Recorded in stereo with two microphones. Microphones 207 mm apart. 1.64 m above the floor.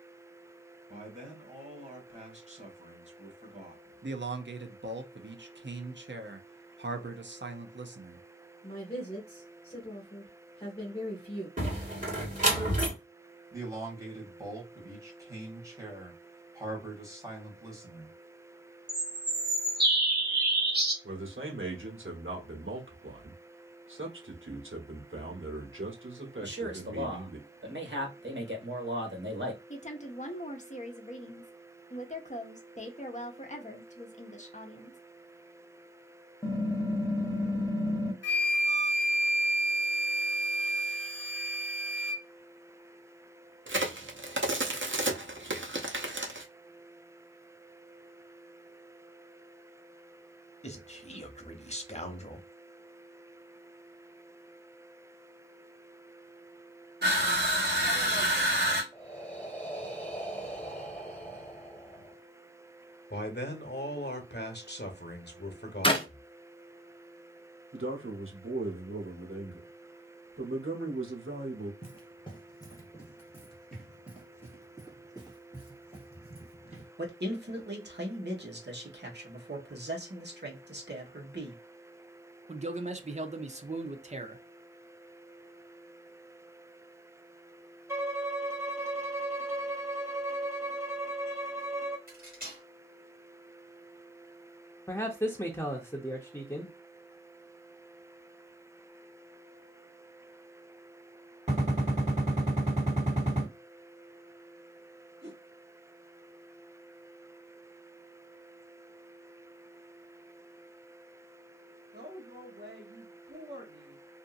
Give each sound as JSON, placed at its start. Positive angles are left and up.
{"t": 0.9, "sound": "a man speaking", "side_deg": -35, "distance_m": 1.7}
{"t": 4.0, "sound": "a man speaking", "side_deg": -60, "distance_m": 0.7}
{"t": 8.6, "sound": "a woman speaking", "side_deg": 25, "distance_m": 1.1}
{"t": 11.6, "sound": "a door slam", "side_deg": -40, "distance_m": 1.7}
{"t": 13.5, "sound": "a man speaking", "side_deg": -15, "distance_m": 1.5}
{"t": 18.9, "sound": "a bird", "side_deg": -55, "distance_m": 1.0}
{"t": 21.0, "sound": "a man speaking", "side_deg": -75, "distance_m": 1.2}
{"t": 26.4, "sound": "a man speaking", "side_deg": -60, "distance_m": 1.5}
{"t": 29.7, "sound": "a woman speaking", "side_deg": 35, "distance_m": 0.7}
{"t": 36.4, "sound": "typing on a keyboard", "side_deg": 15, "distance_m": 0.7}
{"t": 38.2, "sound": "a flute", "side_deg": -60, "distance_m": 1.4}
{"t": 43.7, "sound": "a crack", "side_deg": -70, "distance_m": 0.7}
{"t": 50.6, "sound": "a man speaking", "side_deg": 35, "distance_m": 0.7}
{"t": 57.0, "sound": "crushing", "side_deg": -55, "distance_m": 1.4}
{"t": 58.9, "sound": "breathing", "side_deg": 5, "distance_m": 1.9}
{"t": 63.1, "sound": "a man speaking", "side_deg": 55, "distance_m": 0.9}
{"t": 65.8, "sound": "a clap", "side_deg": 25, "distance_m": 0.8}
{"t": 67.7, "sound": "a man speaking", "side_deg": -80, "distance_m": 1.3}
{"t": 71.8, "sound": "footsteps", "side_deg": 30, "distance_m": 1.8}
{"t": 77.0, "sound": "a man speaking", "side_deg": -55, "distance_m": 1.3}
{"t": 82.5, "sound": "a man speaking", "side_deg": -35, "distance_m": 0.7}
{"t": 87.9, "sound": "a violin", "side_deg": -15, "distance_m": 0.7}
{"t": 92.1, "sound": "cutlery clinking", "side_deg": -45, "distance_m": 1.9}
{"t": 94.9, "sound": "a man speaking", "side_deg": 15, "distance_m": 0.6}
{"t": 101.5, "sound": "a gunshot", "side_deg": -35, "distance_m": 2.0}
{"t": 105.2, "sound": "a whoosh", "side_deg": -55, "distance_m": 1.7}
{"t": 111.9, "sound": "a woman speaking", "side_deg": -55, "distance_m": 1.8}